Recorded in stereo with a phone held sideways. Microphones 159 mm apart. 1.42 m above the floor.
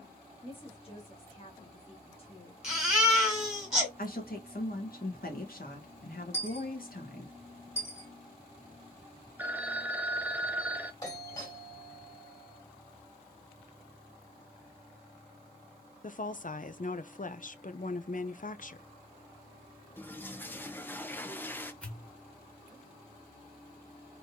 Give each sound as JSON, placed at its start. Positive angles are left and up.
{"t": 0.4, "sound": "a woman speaking", "side_deg": 35, "distance_m": 2.5}
{"t": 2.6, "sound": "a baby crying", "side_deg": -5, "distance_m": 2.0}
{"t": 4.0, "sound": "a woman speaking", "side_deg": 65, "distance_m": 1.5}
{"t": 6.3, "sound": "a dropped coin", "side_deg": 40, "distance_m": 2.5}
{"t": 9.4, "sound": "a phone ringing", "side_deg": -10, "distance_m": 0.6}
{"t": 11.0, "sound": "a doorbell", "side_deg": 25, "distance_m": 1.8}
{"t": 16.0, "sound": "a woman speaking", "side_deg": 55, "distance_m": 0.6}
{"t": 20.0, "sound": "a toilet flushing", "side_deg": 10, "distance_m": 0.6}
{"t": 21.8, "sound": "a pop", "side_deg": 5, "distance_m": 1.2}